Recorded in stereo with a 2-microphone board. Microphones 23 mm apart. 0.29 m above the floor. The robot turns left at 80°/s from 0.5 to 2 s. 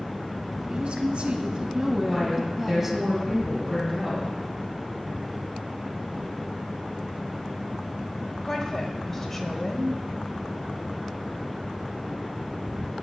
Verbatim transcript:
You just can see, no why there's more people burned out. Quite fair, Mister Sherwin.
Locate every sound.
0.7 s a woman speaking: 60° right, 1.6 m; by 3.1 s 165° right, 1.6 m
2.1 s a woman speaking: 20° left (ahead or behind), 6 m
8.4 s a woman speaking: 20° left (ahead or behind), 1.5 m